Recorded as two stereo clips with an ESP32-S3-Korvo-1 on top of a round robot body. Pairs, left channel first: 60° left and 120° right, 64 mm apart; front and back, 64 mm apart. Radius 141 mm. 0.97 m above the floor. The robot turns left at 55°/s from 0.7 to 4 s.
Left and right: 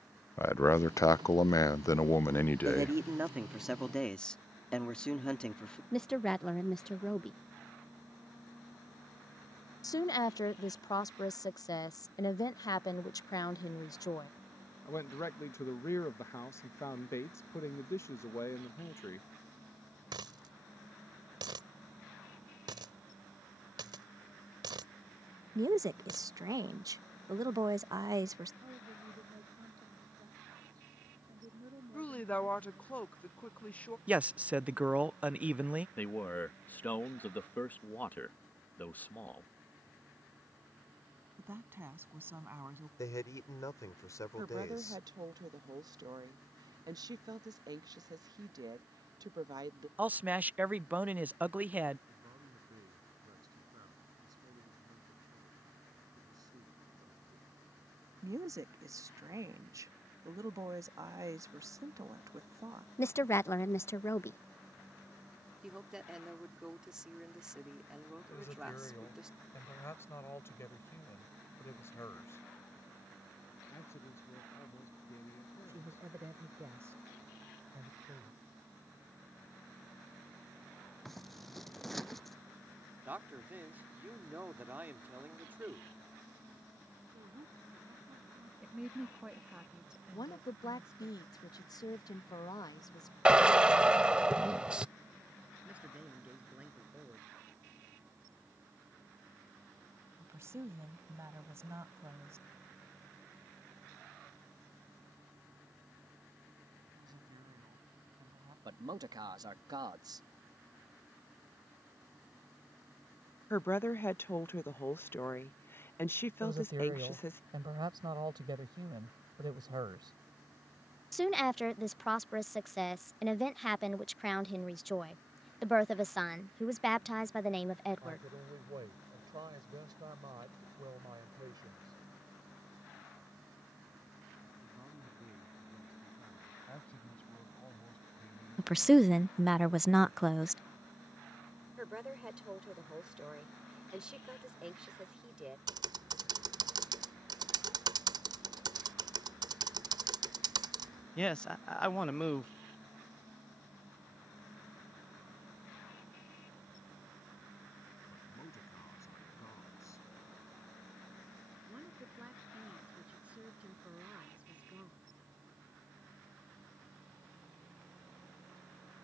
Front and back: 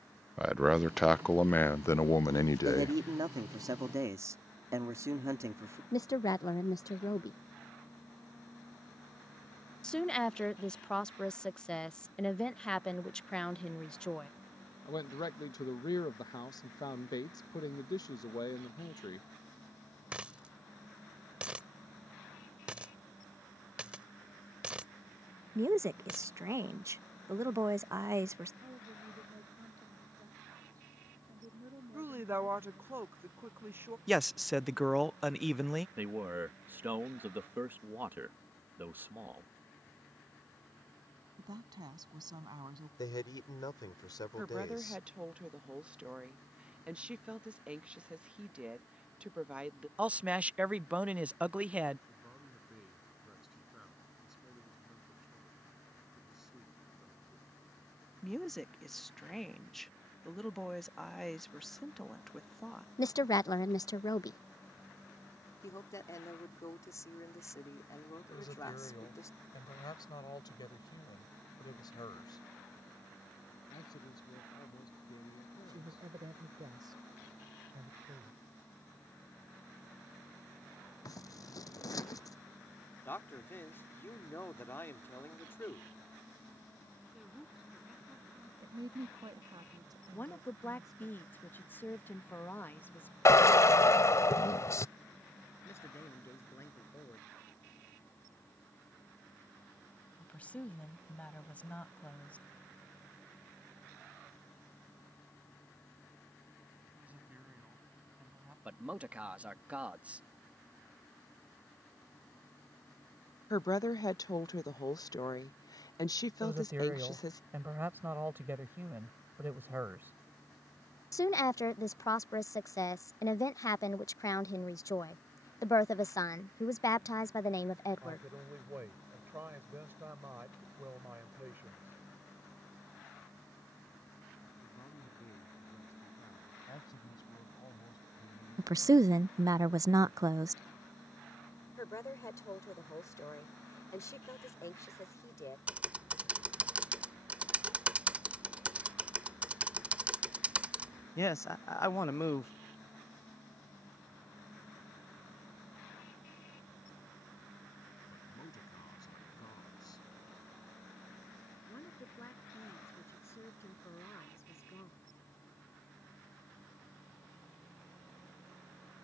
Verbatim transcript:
I'd rather tackle a man than a woman any day. They had eaten nothing for several days, and were soon hunting for food. Mister Rattler and Mister Roby. Soon after this prosperous success, an event happened which crowned Henry's joy. I went directly to the rear of the house and found Bates putting the dishes away in the pantry. Music is strange. The little boy's eyes were... Truly thou art a cloak that quickly short... Yes, said the girl unevenly. They were stones of the first water, though small. That task was some hours away. They had eaten nothing for several days. Her brother had told her the whole story, and she felt as anxious as he did to provide... I'll smash every bone in his ugly head. Music is strange. The little boy's eyes were scintillant with thought. Mister Rattler and Mister Roby. He hoped that Enna would go to see her in the city and wrote her a class with this. And perhaps not altogether human, but it was hers. Accidents were almost daily occurring. She was evidently gasped and afraid. Doctor Vince, you know that I am telling the truth. It made me quite happy to... One of the black steeds which had served him for eyes was... Mister Damon gazed blankly forward. In pursuing him, the matter was not closed. But motor cars are gods. Her brother had told her the whole story, and she felt as anxious as... and perhaps not altogether human, but it was hers. Soon after this prosperous success, an event happened which crowned Henry's joy. The birth of a son, who was baptized by the name of Edward. I could only wait and try as best I might to quell my impatience. For Susan, the matter was not closed. Her brother had told her the whole story, and she felt as anxious as he did. Yes, I, I want to move. One of the black beads which had served him for eyes was gone.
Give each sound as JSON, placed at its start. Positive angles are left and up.
{"t": 0.4, "sound": "a man speaking", "azimuth_deg": 105}
{"t": 2.6, "sound": "a man speaking", "azimuth_deg": -150}
{"t": 5.9, "sound": "a woman speaking", "azimuth_deg": -20}
{"t": 9.8, "sound": "a woman speaking", "azimuth_deg": 75}
{"t": 14.8, "sound": "a man speaking", "azimuth_deg": 15}
{"t": 20.1, "sound": "a dropped coin", "azimuth_deg": -105}
{"t": 25.6, "sound": "a woman speaking", "azimuth_deg": -140}
{"t": 28.6, "sound": "a woman speaking", "azimuth_deg": -145}
{"t": 31.9, "sound": "a woman speaking", "azimuth_deg": 130}
{"t": 34.1, "sound": "a man speaking", "azimuth_deg": -95}
{"t": 36.0, "sound": "a man speaking", "azimuth_deg": 120}
{"t": 41.4, "sound": "a woman speaking", "azimuth_deg": -175}
{"t": 43.0, "sound": "a man speaking", "azimuth_deg": 20}
{"t": 44.4, "sound": "a woman speaking", "azimuth_deg": -105}
{"t": 50.0, "sound": "a man speaking", "azimuth_deg": -140}
{"t": 52.1, "sound": "a man speaking", "azimuth_deg": -95}
{"t": 58.2, "sound": "a woman speaking", "azimuth_deg": -85}
{"t": 63.0, "sound": "a woman speaking", "azimuth_deg": 15}
{"t": 65.6, "sound": "a woman speaking", "azimuth_deg": -40}
{"t": 68.3, "sound": "a woman speaking", "azimuth_deg": 5}
{"t": 73.7, "sound": "a man speaking", "azimuth_deg": 10}
{"t": 75.7, "sound": "a woman speaking", "azimuth_deg": -170}
{"t": 81.0, "sound": "scissors", "azimuth_deg": -30}
{"t": 83.0, "sound": "a man speaking", "azimuth_deg": -55}
{"t": 87.1, "sound": "a woman speaking", "azimuth_deg": -95}
{"t": 88.6, "sound": "a woman speaking", "azimuth_deg": 160}
{"t": 90.1, "sound": "a woman speaking", "azimuth_deg": 60}
{"t": 93.2, "sound": "a drill", "azimuth_deg": -45}
{"t": 95.7, "sound": "a man speaking", "azimuth_deg": -50}
{"t": 100.2, "sound": "a woman speaking", "azimuth_deg": -70}
{"t": 107.0, "sound": "a woman speaking", "azimuth_deg": -115}
{"t": 108.7, "sound": "a man speaking", "azimuth_deg": -110}
{"t": 113.5, "sound": "a woman speaking", "azimuth_deg": 5}
{"t": 116.4, "sound": "a woman speaking", "azimuth_deg": -120}
{"t": 121.1, "sound": "a woman speaking", "azimuth_deg": -30}
{"t": 128.0, "sound": "a man speaking", "azimuth_deg": -120}
{"t": 134.6, "sound": "a man speaking", "azimuth_deg": -45}
{"t": 136.7, "sound": "a man speaking", "azimuth_deg": -10}
{"t": 138.6, "sound": "a woman speaking", "azimuth_deg": 155}
{"t": 141.8, "sound": "a woman speaking", "azimuth_deg": -40}
{"t": 145.7, "sound": "typing on a keyboard", "azimuth_deg": -110}
{"t": 151.2, "sound": "a man speaking", "azimuth_deg": -10}
{"t": 158.1, "sound": "a man speaking", "azimuth_deg": 15}
{"t": 161.7, "sound": "a woman speaking", "azimuth_deg": -50}